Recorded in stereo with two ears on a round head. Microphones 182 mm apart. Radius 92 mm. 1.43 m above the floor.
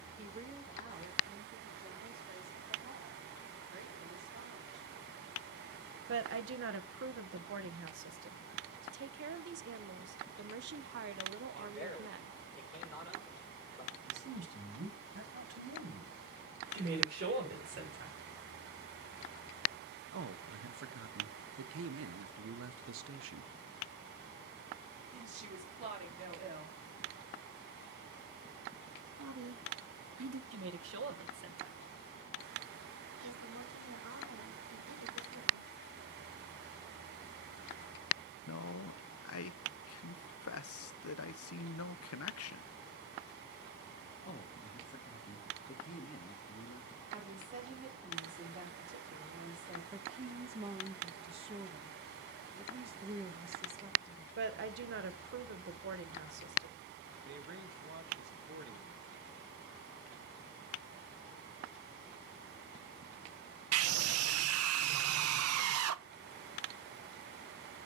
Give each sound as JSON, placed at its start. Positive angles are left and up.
{"t": 0.2, "sound": "a woman speaking", "side_deg": -35, "distance_m": 1.9}
{"t": 6.1, "sound": "a woman speaking", "side_deg": -65, "distance_m": 1.3}
{"t": 8.8, "sound": "a woman speaking", "side_deg": -55, "distance_m": 0.9}
{"t": 11.6, "sound": "a man speaking", "side_deg": 5, "distance_m": 4.5}
{"t": 14.0, "sound": "a man speaking", "side_deg": -60, "distance_m": 7.5}
{"t": 16.7, "sound": "a woman speaking", "side_deg": -50, "distance_m": 5.0}
{"t": 20.1, "sound": "a man speaking", "side_deg": -75, "distance_m": 1.0}
{"t": 25.1, "sound": "a woman speaking", "side_deg": -35, "distance_m": 3.0}
{"t": 29.2, "sound": "a woman speaking", "side_deg": -80, "distance_m": 2.5}
{"t": 30.5, "sound": "a woman speaking", "side_deg": -65, "distance_m": 1.6}
{"t": 33.2, "sound": "a woman speaking", "side_deg": -75, "distance_m": 5.5}
{"t": 38.5, "sound": "a man speaking", "side_deg": 80, "distance_m": 0.5}
{"t": 44.2, "sound": "a man speaking", "side_deg": 40, "distance_m": 1.6}
{"t": 47.1, "sound": "a woman speaking", "side_deg": -35, "distance_m": 4.5}
{"t": 49.9, "sound": "a woman speaking", "side_deg": -30, "distance_m": 1.7}
{"t": 54.4, "sound": "a woman speaking", "side_deg": -60, "distance_m": 1.5}
{"t": 57.2, "sound": "a man speaking", "side_deg": -50, "distance_m": 1.4}
{"t": 63.7, "sound": "a scream", "side_deg": -90, "distance_m": 0.8}